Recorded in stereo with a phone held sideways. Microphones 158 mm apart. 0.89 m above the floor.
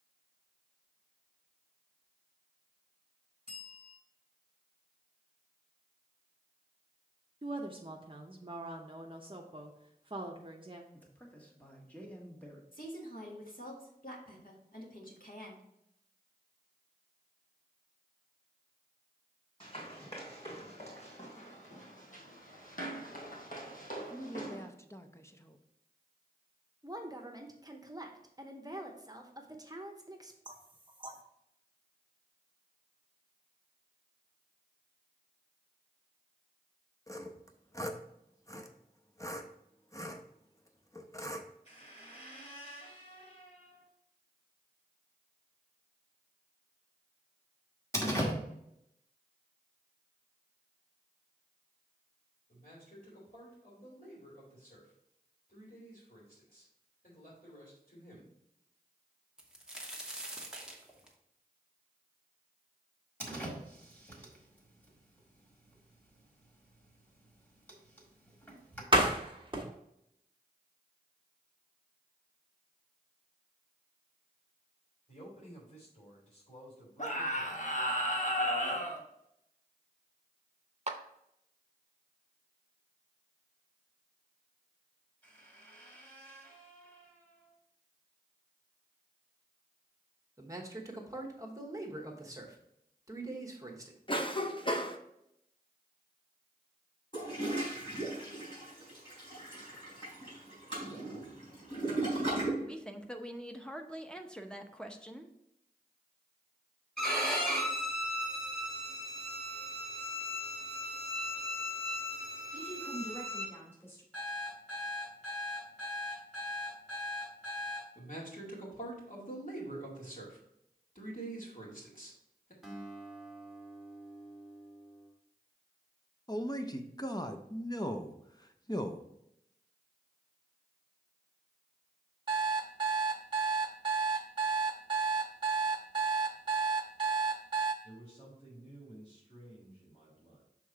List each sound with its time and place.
3.5 s a bell: 65° left (ahead or behind), 3.5 m
7.4 s a woman speaking: 35° right (ahead or behind), 0.6 m
10.9 s a man speaking: 10° left (ahead or behind), 1.5 m
12.7 s a woman speaking: 65° left (ahead or behind), 1.7 m
19.6 s running footsteps: 35° left (ahead or behind), 2.5 m; by 24.7 s 55° left (ahead or behind), 1.9 m
24.1 s a woman speaking: 15° left (ahead or behind), 0.6 m
26.8 s a woman speaking: 25° right (ahead or behind), 0.8 m
30.4 s knocking: 30° right (ahead or behind), 0.8 m
37.1 s sawing: 20° left (ahead or behind), 0.6 m
41.6 s a squeak: 45° left (ahead or behind), 1.7 m
47.9 s a door slam: 20° left (ahead or behind), 1.3 m
52.5 s a man speaking: 60° left (ahead or behind), 3.5 m
59.4 s a crack: 5° right (ahead or behind), 1.0 m
63.2 s a door slam: 15° left (ahead or behind), 1.7 m
68.9 s a door slam: 30° right (ahead or behind), 1.0 m
75.1 s a man speaking: 55° left (ahead or behind), 4 m
77.0 s a scream: 50° left (ahead or behind), 1.0 m
80.9 s a clap: 45° right (ahead or behind), 0.6 m
85.2 s a squeak: 10° left (ahead or behind), 1.6 m
90.4 s a man speaking: 20° right (ahead or behind), 1.1 m
94.1 s a cough: 35° left (ahead or behind), 0.7 m
97.1 s a toilet flushing: 30° left (ahead or behind), 4 m
102.6 s a woman speaking: 5° left (ahead or behind), 0.6 m
107.0 s a violin: 5° left (ahead or behind), 3 m
112.5 s a woman speaking: 15° left (ahead or behind), 2 m
114.1 s an alarm clock: 10° left (ahead or behind), 3 m
118.0 s a man speaking: 55° left (ahead or behind), 2 m
122.6 s a guitar: centre (ahead or behind), 1.5 m
126.3 s a man speaking: 25° left (ahead or behind), 0.5 m
132.3 s an alarm clock: 30° right (ahead or behind), 0.9 m
137.8 s a man speaking: 50° left (ahead or behind), 4 m